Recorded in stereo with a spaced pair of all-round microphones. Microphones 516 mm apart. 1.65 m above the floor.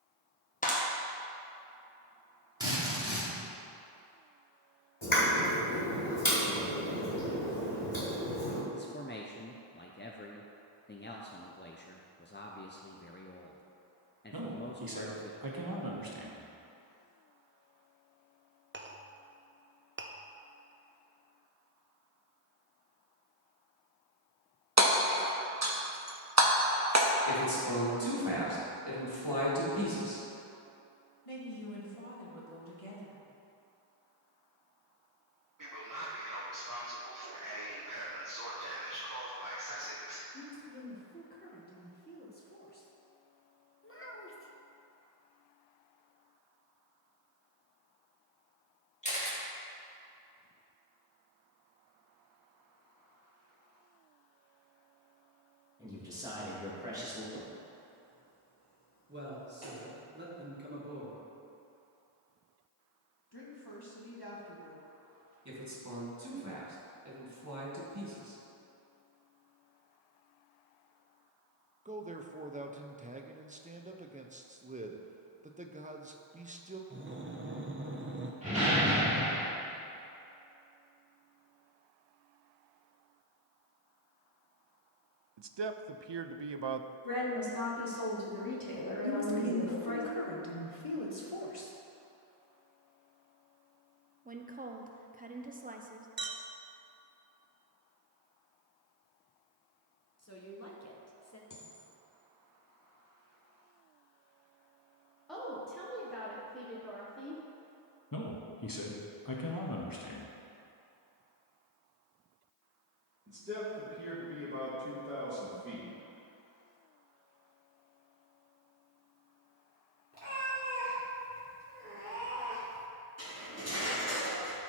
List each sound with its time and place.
0.6 s a clap: 15° left (ahead or behind), 1.3 m
2.6 s a drill: 10° right (ahead or behind), 2 m
5.0 s a pop: 60° left (ahead or behind), 2.5 m
8.7 s a man speaking: 20° left (ahead or behind), 0.5 m
14.3 s a man speaking: 40° right (ahead or behind), 1.3 m
18.7 s a clink: 20° right (ahead or behind), 0.6 m
24.8 s hammering: 30° right (ahead or behind), 1.1 m
27.3 s a man speaking: 50° left (ahead or behind), 2.5 m
31.2 s a woman speaking: 75° left (ahead or behind), 1.8 m
35.6 s a man speaking: 35° right (ahead or behind), 1.1 m
40.3 s a woman speaking: 15° left (ahead or behind), 1.7 m
43.8 s a child speaking: 25° left (ahead or behind), 1.1 m
49.0 s a camera shutter: 15° left (ahead or behind), 1.9 m
55.8 s a man speaking: 5° right (ahead or behind), 2.5 m
57.3 s a crack: 15° left (ahead or behind), 2.5 m
59.1 s a man speaking: 20° right (ahead or behind), 1.9 m
63.3 s a woman speaking: 45° left (ahead or behind), 1.8 m
65.5 s a man speaking: 30° right (ahead or behind), 2 m
71.8 s a man speaking: 15° right (ahead or behind), 0.7 m
76.9 s breathing: 20° right (ahead or behind), 0.7 m
78.4 s a door slam: 15° right (ahead or behind), 2.5 m
85.4 s a man speaking: 55° right (ahead or behind), 0.5 m
87.0 s a woman speaking: 40° left (ahead or behind), 1.9 m
89.0 s a woman speaking: 80° left, 1.3 m
94.2 s a woman speaking: 15° right (ahead or behind), 0.7 m
96.2 s a clink: 45° right (ahead or behind), 0.6 m
100.2 s a woman speaking: 30° left (ahead or behind), 1.2 m
101.5 s a dropped coin: 35° left (ahead or behind), 1.3 m
105.3 s a woman speaking: centre (ahead or behind), 1.3 m
108.1 s a man speaking: 40° left (ahead or behind), 0.8 m
113.3 s a man speaking: 20° right (ahead or behind), 2 m
120.1 s a cat meowing: 15° right (ahead or behind), 2.5 m
123.2 s cutlery clinking: 30° right (ahead or behind), 3 m